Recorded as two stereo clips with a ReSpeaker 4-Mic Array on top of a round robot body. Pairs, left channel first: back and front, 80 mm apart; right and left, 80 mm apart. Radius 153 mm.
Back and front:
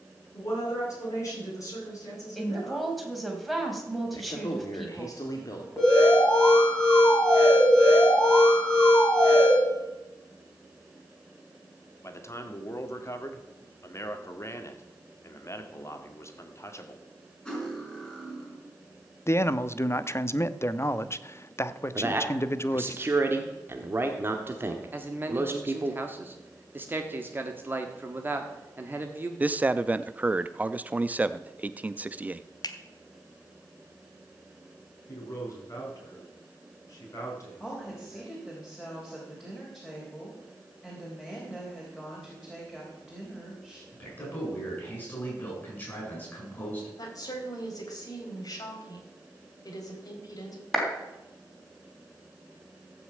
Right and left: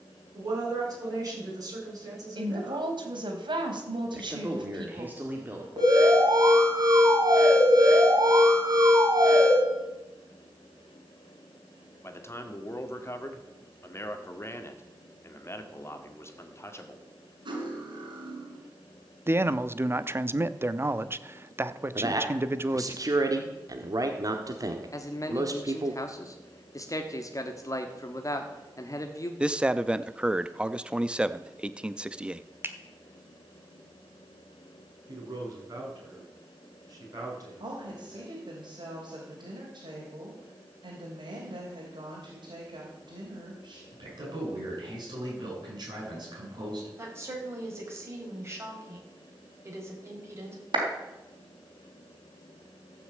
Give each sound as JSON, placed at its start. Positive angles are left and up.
{"t": 0.3, "sound": "a woman speaking", "azimuth_deg": 130, "distance_m": 7.5}
{"t": 2.4, "sound": "a woman speaking", "azimuth_deg": 90, "distance_m": 3.5}
{"t": 4.1, "sound": "a man speaking", "azimuth_deg": 155, "distance_m": 2.0}
{"t": 5.8, "sound": "an alarm", "azimuth_deg": 125, "distance_m": 6.5}
{"t": 12.0, "sound": "a man speaking", "azimuth_deg": -135, "distance_m": 2.0}
{"t": 17.4, "sound": "cutlery clinking", "azimuth_deg": 100, "distance_m": 3.5}
{"t": 19.3, "sound": "a man speaking", "azimuth_deg": 140, "distance_m": 0.8}
{"t": 21.9, "sound": "a man speaking", "azimuth_deg": 55, "distance_m": 1.4}
{"t": 24.9, "sound": "a man speaking", "azimuth_deg": -60, "distance_m": 1.5}
{"t": 29.4, "sound": "a man speaking", "azimuth_deg": 35, "distance_m": 0.6}
{"t": 32.6, "sound": "a finger snap", "azimuth_deg": 150, "distance_m": 1.3}
{"t": 35.1, "sound": "a man speaking", "azimuth_deg": 130, "distance_m": 6.0}
{"t": 37.6, "sound": "a woman speaking", "azimuth_deg": 95, "distance_m": 4.0}
{"t": 43.9, "sound": "a man speaking", "azimuth_deg": 115, "distance_m": 8.5}
{"t": 47.0, "sound": "a woman speaking", "azimuth_deg": 145, "distance_m": 4.5}
{"t": 50.7, "sound": "a clap", "azimuth_deg": 95, "distance_m": 4.0}